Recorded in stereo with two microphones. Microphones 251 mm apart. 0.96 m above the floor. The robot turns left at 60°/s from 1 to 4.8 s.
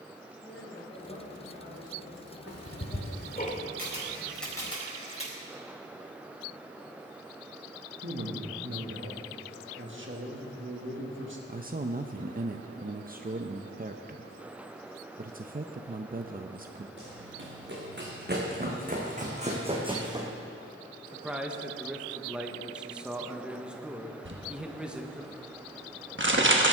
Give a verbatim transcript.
I saw nothing in it of an extraordinary character, but its effect upon Bedloe was proof. Surprised at the rift of light which he saw under his door, he had risen from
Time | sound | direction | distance
0.4 | a woman speaking | 150° left | 5.5 m
2.5 | ticking | 80° left | 1.5 m
3.8 | a camera shutter | 35° right (ahead or behind) | 4 m
8.0 | a man speaking | 50° right (ahead or behind) | 1.9 m
11.5 | a man speaking | 35° right (ahead or behind) | 0.6 m
17.0 | running footsteps | 50° right (ahead or behind) | 4 m
21.1 | a man speaking | 5° right (ahead or behind) | 1.0 m
24.2 | crumpling | 50° right (ahead or behind) | 1.3 m